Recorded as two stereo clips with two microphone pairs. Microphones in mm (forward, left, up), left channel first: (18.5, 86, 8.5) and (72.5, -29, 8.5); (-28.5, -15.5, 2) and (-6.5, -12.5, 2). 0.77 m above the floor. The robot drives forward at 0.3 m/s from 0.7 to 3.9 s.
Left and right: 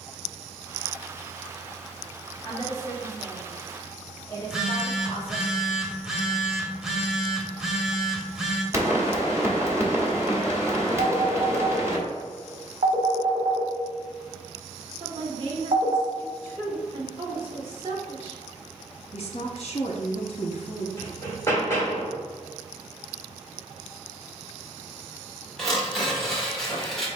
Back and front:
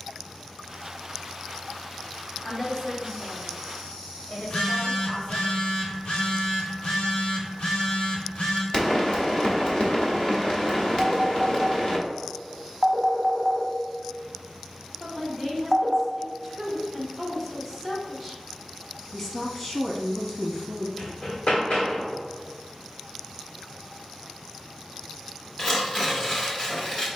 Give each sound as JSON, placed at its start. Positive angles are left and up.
{"t": 2.4, "sound": "a woman speaking", "azimuth_deg": 165, "distance_m": 1.5}
{"t": 4.4, "sound": "a phone buzzing", "azimuth_deg": -150, "distance_m": 0.9}
{"t": 8.7, "sound": "a pop", "azimuth_deg": -130, "distance_m": 1.0}
{"t": 11.0, "sound": "a phone ringing", "azimuth_deg": -90, "distance_m": 1.1}
{"t": 15.0, "sound": "a woman speaking", "azimuth_deg": -105, "distance_m": 1.7}
{"t": 19.1, "sound": "a woman speaking", "azimuth_deg": 130, "distance_m": 0.9}
{"t": 21.0, "sound": "hammering", "azimuth_deg": 180, "distance_m": 1.3}
{"t": 25.6, "sound": "tearing paper", "azimuth_deg": -160, "distance_m": 1.2}